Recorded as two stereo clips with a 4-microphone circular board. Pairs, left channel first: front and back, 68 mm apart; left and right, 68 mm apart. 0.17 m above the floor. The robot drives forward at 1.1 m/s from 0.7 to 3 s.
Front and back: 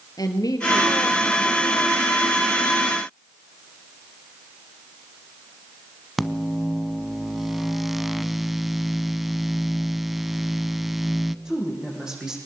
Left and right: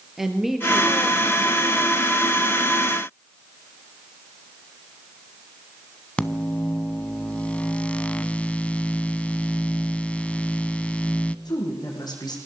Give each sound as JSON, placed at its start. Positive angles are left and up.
{"t": 0.2, "sound": "a woman speaking", "azimuth_deg": -5, "distance_m": 3.5}
{"t": 6.2, "sound": "a microwave", "azimuth_deg": 100, "distance_m": 1.0}
{"t": 11.4, "sound": "a woman speaking", "azimuth_deg": 100, "distance_m": 8.5}